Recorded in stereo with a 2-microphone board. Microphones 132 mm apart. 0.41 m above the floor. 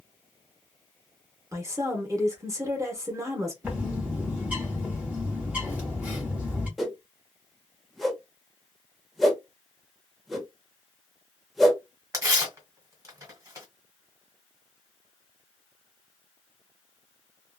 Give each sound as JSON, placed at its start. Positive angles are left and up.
{"t": 1.5, "sound": "a woman speaking", "side_deg": -20, "distance_m": 0.9}
{"t": 3.6, "sound": "a bird", "side_deg": -10, "distance_m": 1.3}
{"t": 6.8, "sound": "a whoosh", "side_deg": 0, "distance_m": 0.9}
{"t": 12.1, "sound": "tearing paper", "side_deg": -25, "distance_m": 1.5}